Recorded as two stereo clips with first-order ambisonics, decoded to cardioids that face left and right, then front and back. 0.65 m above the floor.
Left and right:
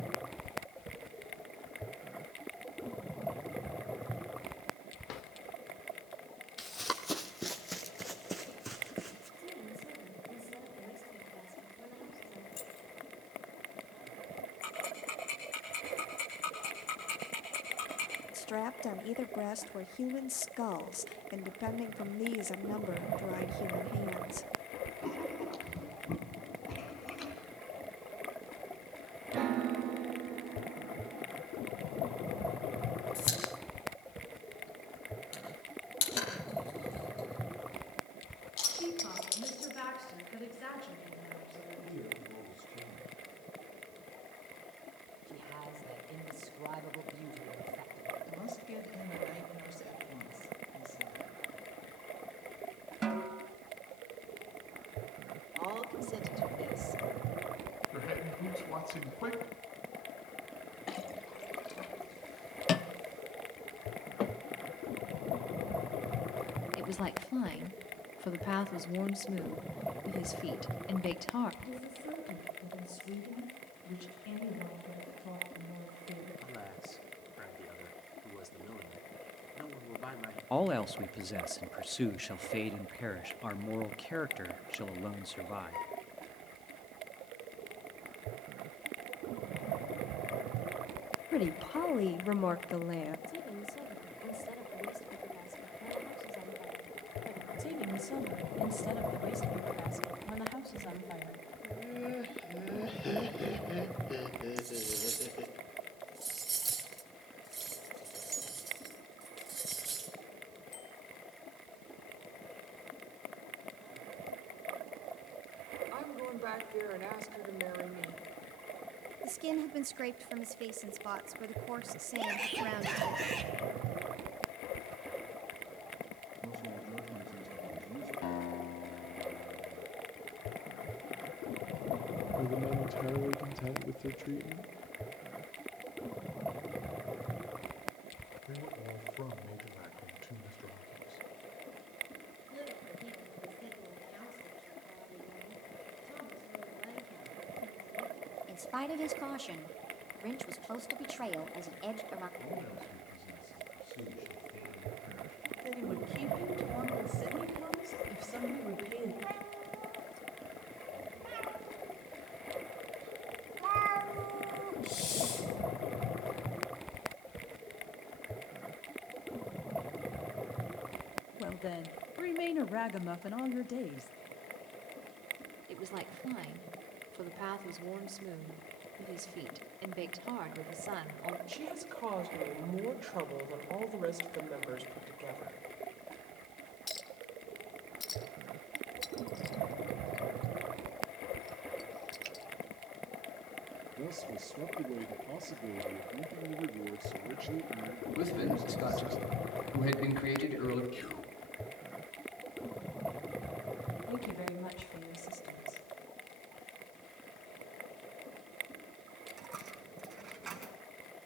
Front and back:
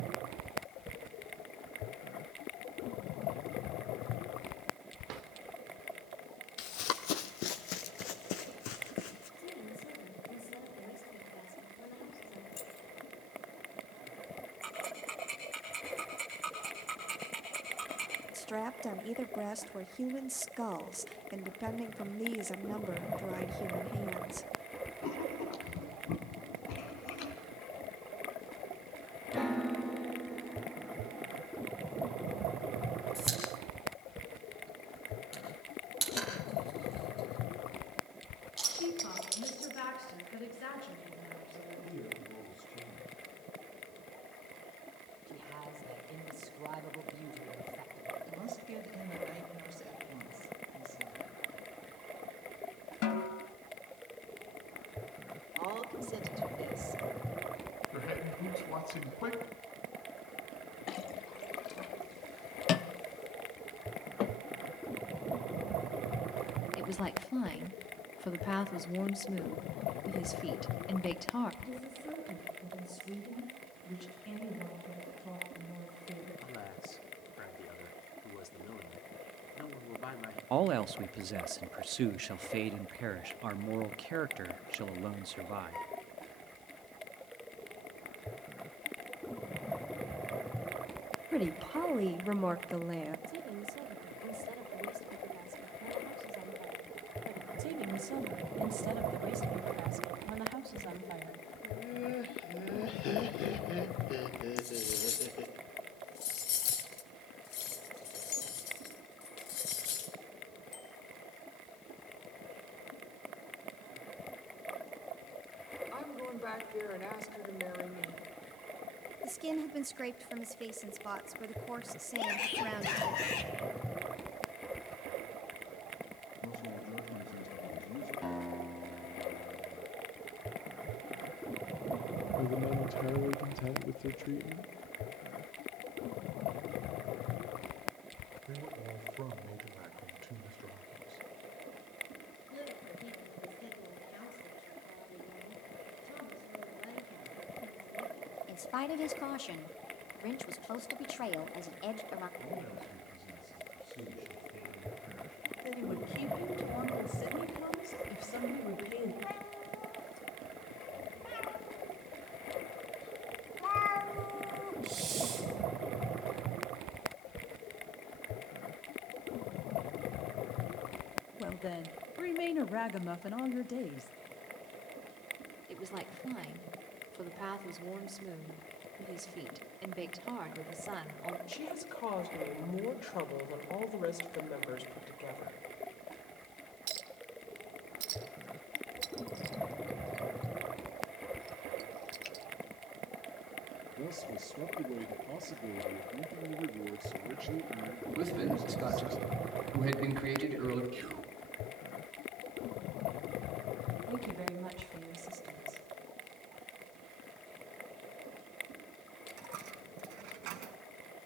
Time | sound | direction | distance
5.1 | a drawer | 140° left | 0.8 m
6.6 | running footsteps | 10° left | 1.4 m
9.4 | a woman speaking | 5° right | 7 m
12.5 | keys jangling | 50° left | 1.9 m
14.6 | ticking | 95° left | 9 m
18.3 | a woman speaking | 100° left | 0.8 m
25.0 | writing | 25° left | 3 m
29.3 | a piano | 95° right | 0.5 m
33.1 | a pop | 90° left | 6.5 m
38.7 | a woman speaking | 30° left | 9 m
41.8 | a man speaking | 55° left | 9.5 m
45.3 | a man speaking | 120° right | 2.5 m
48.3 | a woman speaking | 130° left | 4 m
53.0 | a snare drum | 10° right | 4.5 m
55.6 | a woman speaking | 160° right | 2.5 m
57.9 | a man speaking | 40° left | 6 m
60.9 | a clink | 40° left | 0.7 m
66.8 | a woman speaking | 65° left | 1.3 m
71.6 | a woman speaking | 80° left | 8 m
76.4 | a man speaking | 25° left | 1.9 m
80.5 | a man speaking | 170° left | 0.6 m
85.7 | a flute | 80° left | 0.7 m
91.3 | a woman speaking | 90° left | 0.8 m
93.3 | a woman speaking | 150° left | 1.7 m
97.6 | a woman speaking | 160° left | 3 m
101.6 | laughter | 25° left | 2 m
104.6 | cutlery clinking | 15° right | 2.5 m
110.7 | a bicycle bell | 25° left | 3 m
115.9 | a woman speaking | 75° right | 2.5 m
119.2 | a woman speaking | 110° right | 0.8 m
122.2 | a shout | 5° right | 4 m
126.4 | a man speaking | 10° right | 4.5 m
128.2 | a guitar | 85° left | 1.9 m
132.4 | a man speaking | 25° left | 1.0 m
138.5 | a man speaking | 130° left | 2.5 m
142.5 | a woman speaking | 25° left | 9 m
148.5 | a woman speaking | 5° right | 1.2 m
152.4 | a man speaking | 75° left | 9 m
155.6 | a woman speaking | 15° right | 3 m
159.2 | a cat meowing | 55° right | 3 m
164.8 | a hiss | 115° left | 5 m
171.4 | a woman speaking | 50° left | 1.1 m
175.7 | a woman speaking | 105° right | 1.8 m
181.5 | a woman speaking | 35° right | 3 m
186.9 | a clink | 165° left | 0.7 m
192.2 | a finger snap | 75° right | 1.3 m
194.0 | a man speaking | 135° right | 1.1 m
198.2 | a man speaking | 120° left | 6 m
200.9 | whispering | 150° left | 0.9 m
204.1 | a woman speaking | 120° left | 5 m
209.3 | a dropped coin | 160° right | 2.5 m